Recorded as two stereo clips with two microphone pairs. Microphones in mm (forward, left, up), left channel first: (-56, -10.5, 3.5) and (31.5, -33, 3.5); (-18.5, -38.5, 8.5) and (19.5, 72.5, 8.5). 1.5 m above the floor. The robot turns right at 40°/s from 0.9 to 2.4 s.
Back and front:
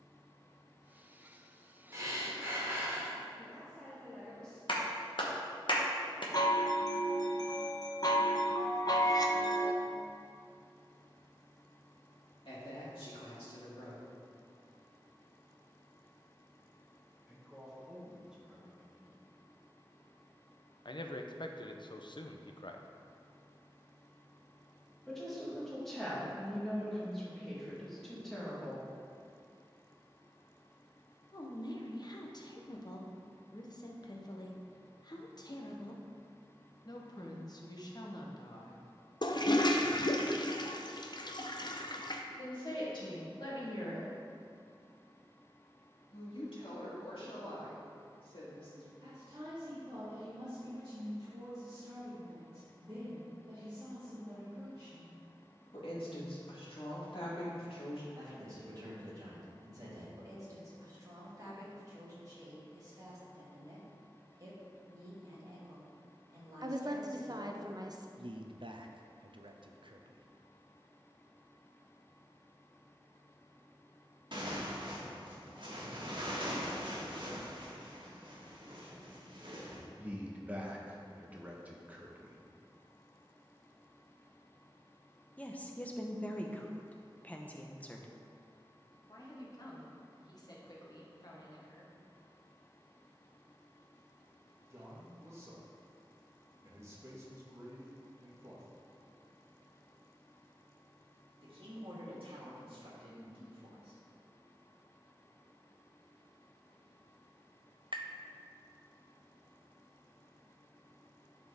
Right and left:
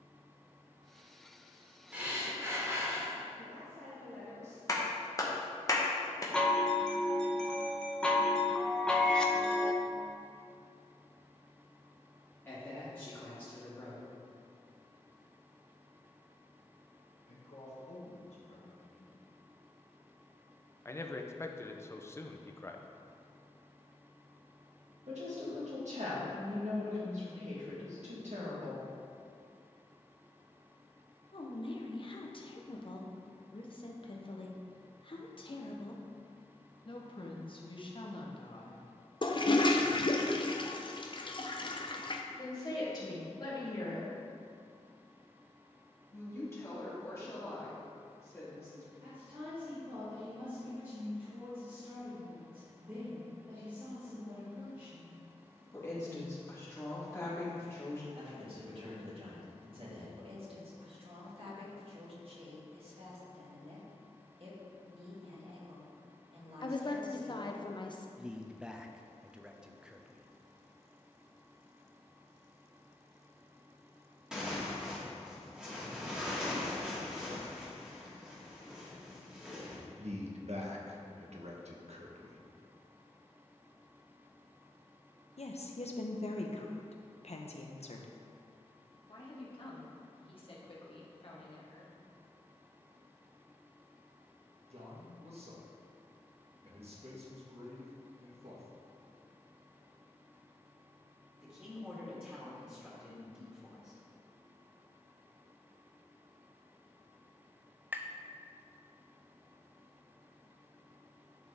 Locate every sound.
1.9 s breathing: 5° left, 1.3 m; by 3.1 s 25° left, 1.3 m
3.4 s a woman speaking: 85° left, 1.2 m
4.7 s a clap: 170° right, 1.1 m
6.3 s a chime: 170° left, 0.7 m
12.4 s a man speaking: straight behind, 2.5 m
17.3 s a man speaking: 100° right, 1.3 m
20.9 s a man speaking: 175° right, 0.6 m
25.1 s a woman speaking: 75° left, 2.5 m
31.3 s a woman speaking: 155° right, 1.0 m
36.9 s a woman speaking: 155° right, 1.1 m
39.2 s a toilet flushing: 155° right, 0.6 m
42.4 s a woman speaking: 165° right, 2.5 m
46.1 s a woman speaking: 175° right, 2.5 m
49.0 s a woman speaking: 30° left, 3 m
55.7 s a woman speaking: 175° right, 2.5 m
58.1 s a man speaking: 30° left, 2.5 m
60.2 s a woman speaking: 35° left, 2 m
66.6 s a woman speaking: 60° right, 0.7 m
68.2 s a man speaking: 10° right, 0.6 m
74.3 s tearing paper: 10° right, 1.5 m
80.0 s a man speaking: 55° left, 1.1 m
85.4 s a woman speaking: 125° right, 0.8 m
89.1 s a woman speaking: 150° right, 1.5 m
94.7 s a man speaking: 45° left, 1.6 m
101.4 s a man speaking: 5° right, 2 m
107.9 s tapping: straight ahead, 0.5 m